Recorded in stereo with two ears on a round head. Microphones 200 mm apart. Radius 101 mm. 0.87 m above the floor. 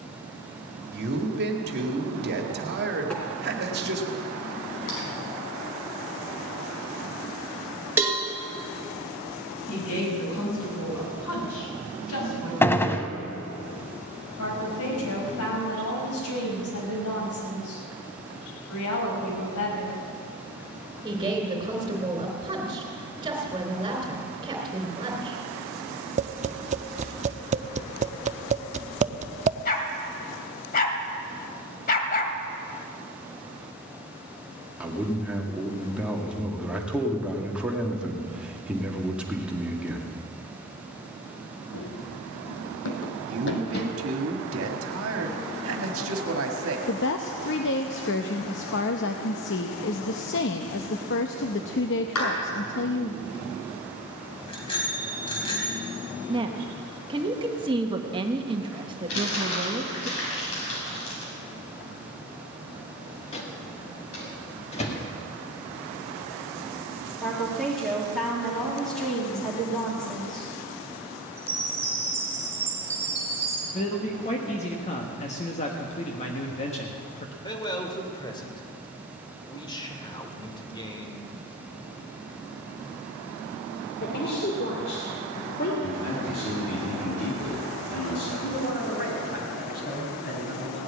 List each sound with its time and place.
0.9 s a man speaking: 50° right (ahead or behind), 2.0 m
3.1 s tapping: 5° left (ahead or behind), 3.5 m
4.9 s a splash: 65° left (ahead or behind), 4.5 m
8.0 s a cowbell: 10° right (ahead or behind), 2.5 m
9.7 s a woman speaking: 80° left, 6.5 m
12.6 s a gunshot: 10° left (ahead or behind), 0.8 m
14.4 s a woman speaking: 75° left (ahead or behind), 5.5 m
21.0 s a woman speaking: 20° right (ahead or behind), 3 m
26.2 s tapping: 30° right (ahead or behind), 0.6 m
29.6 s a dog barking: 40° left (ahead or behind), 1.3 m
34.8 s a man speaking: 5° right (ahead or behind), 2.0 m
41.7 s running footsteps: 70° left (ahead or behind), 2.5 m; by 44.1 s 40° left (ahead or behind), 1.6 m
43.3 s a man speaking: 65° right (ahead or behind), 1.7 m
46.9 s a woman speaking: 55° left (ahead or behind), 0.7 m
52.1 s a clap: 75° left (ahead or behind), 7 m
54.5 s a bicycle bell: 25° left (ahead or behind), 4.5 m
56.3 s a woman speaking: 20° right (ahead or behind), 1.2 m
59.1 s crumpling: 75° left (ahead or behind), 6.5 m
63.3 s a microwave: 30° left (ahead or behind), 1.8 m
67.2 s a woman speaking: centre (ahead or behind), 2 m
71.4 s a chime: 10° right (ahead or behind), 4.5 m
73.7 s a man speaking: 30° left (ahead or behind), 1.4 m
77.4 s a man speaking: 20° left (ahead or behind), 2.5 m
84.0 s a woman speaking: 45° left (ahead or behind), 2.5 m
85.8 s a man speaking: 85° left, 8.5 m
88.4 s a man speaking: 45° left (ahead or behind), 5 m